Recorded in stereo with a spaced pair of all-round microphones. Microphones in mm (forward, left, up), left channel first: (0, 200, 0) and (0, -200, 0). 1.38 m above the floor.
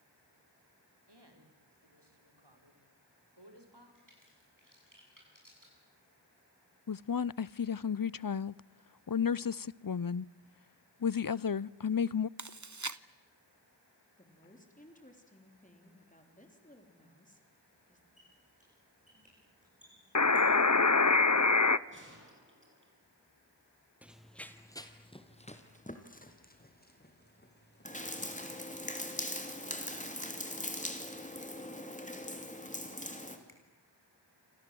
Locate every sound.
1.1 s a woman speaking: 80° right, 4 m; by 3.9 s 90° right, 6 m
4.0 s a crack: 50° right (ahead or behind), 8.5 m
6.9 s a woman speaking: 55° left (ahead or behind), 0.5 m
12.4 s chewing: 45° right (ahead or behind), 0.7 m
14.2 s a woman speaking: 20° left (ahead or behind), 3.5 m
18.2 s a squeak: 20° right (ahead or behind), 9.5 m
20.1 s a buzzer: 45° left (ahead or behind), 0.7 m
21.9 s a gunshot: 30° right (ahead or behind), 6 m
24.0 s running footsteps: 5° right (ahead or behind), 1.4 m; by 28.6 s 25° left (ahead or behind), 4.5 m
27.9 s dripping: 20° left (ahead or behind), 2.5 m
33.5 s a finger snap: 30° left (ahead or behind), 4 m